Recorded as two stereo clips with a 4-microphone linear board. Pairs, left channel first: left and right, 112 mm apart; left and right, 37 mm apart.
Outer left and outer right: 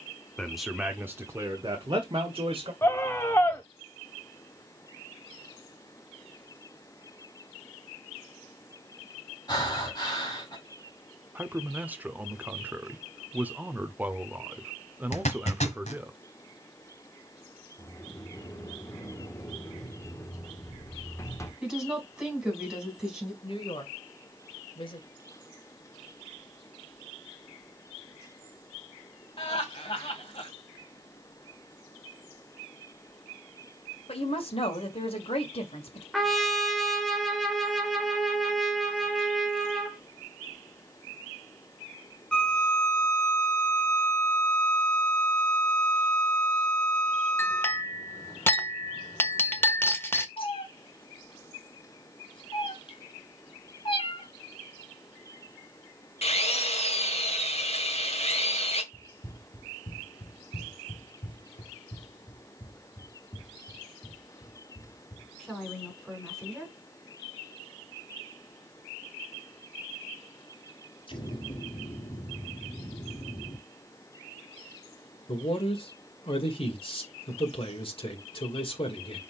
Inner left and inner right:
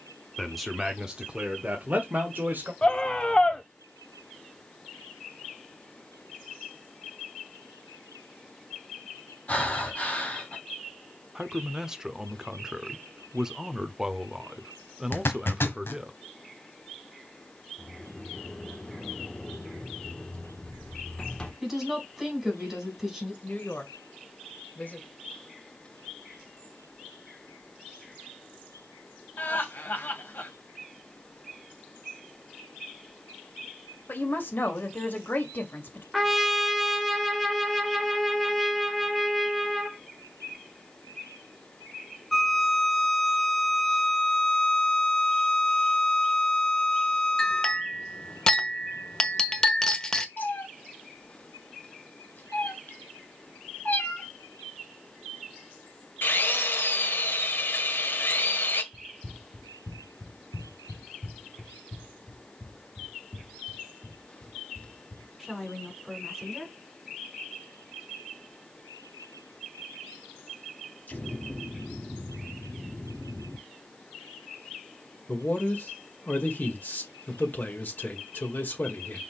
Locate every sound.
0.4 s a man speaking: 5° left (ahead or behind), 1.0 m; by 2.7 s 50° right (ahead or behind), 1.9 m
2.8 s a scream: 20° left (ahead or behind), 0.7 m
9.5 s breathing: 35° left (ahead or behind), 4.5 m
11.3 s a man speaking: 15° right (ahead or behind), 0.9 m
15.1 s a zipper: 80° left, 1.2 m
17.8 s a sliding door: 25° left (ahead or behind), 1.3 m
21.6 s a woman speaking: 5° right (ahead or behind), 4 m
23.4 s a woman speaking: 50° left (ahead or behind), 1.8 m
29.4 s laughter: 50° left (ahead or behind), 2 m
34.1 s a woman speaking: 60° left (ahead or behind), 2 m
36.1 s a trumpet: centre (ahead or behind), 1.3 m
42.3 s a violin: 10° left (ahead or behind), 1.4 m
47.4 s a clink: 20° left (ahead or behind), 1.1 m
50.4 s a cat meowing: 50° left (ahead or behind), 1.8 m
56.2 s a drill: 65° left (ahead or behind), 1.3 m
58.9 s running footsteps: 25° left (ahead or behind), 1.7 m; by 65.3 s 35° left (ahead or behind), 4 m
65.4 s a woman speaking: centre (ahead or behind), 4 m
71.1 s an explosion: 45° left (ahead or behind), 4.5 m
75.3 s a man speaking: 55° left (ahead or behind), 1.9 m